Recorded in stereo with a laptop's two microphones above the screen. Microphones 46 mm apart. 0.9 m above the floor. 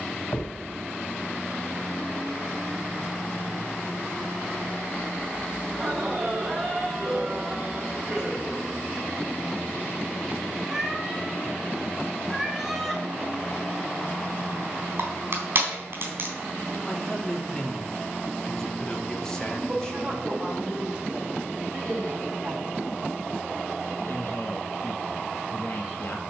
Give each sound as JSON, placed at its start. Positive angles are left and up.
{"t": 0.3, "sound": "a thud", "side_deg": 75, "distance_m": 1.8}
{"t": 5.7, "sound": "laughter", "side_deg": -15, "distance_m": 5.0}
{"t": 10.7, "sound": "a cat meowing", "side_deg": -5, "distance_m": 2.0}
{"t": 15.0, "sound": "crushing", "side_deg": -50, "distance_m": 3.5}
{"t": 16.9, "sound": "a man speaking", "side_deg": 15, "distance_m": 2.0}
{"t": 19.6, "sound": "a woman speaking", "side_deg": -30, "distance_m": 5.5}
{"t": 24.0, "sound": "a man speaking", "side_deg": 35, "distance_m": 1.2}